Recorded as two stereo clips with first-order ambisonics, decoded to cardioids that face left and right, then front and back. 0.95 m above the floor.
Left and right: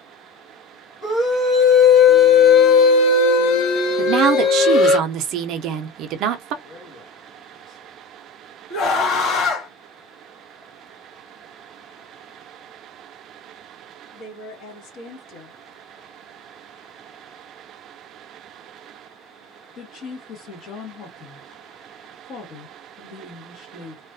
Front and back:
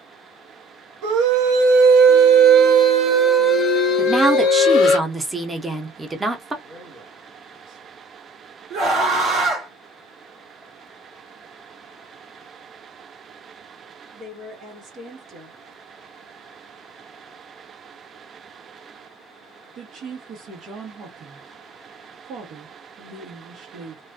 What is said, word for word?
But now that she was on the scene again, he did not find... They were at a standstill. The chief was Sir John Hawkins, father of the English Navy.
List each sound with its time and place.
1.0 s a scream: 170° left, 1.3 m; by 5.0 s 35° left, 1.0 m
4.0 s a woman speaking: 105° right, 0.5 m
6.6 s a man speaking: 135° left, 1.5 m
8.7 s a scream: 125° left, 1.6 m
14.1 s a woman speaking: 125° left, 1.3 m
19.8 s a woman speaking: 140° left, 1.0 m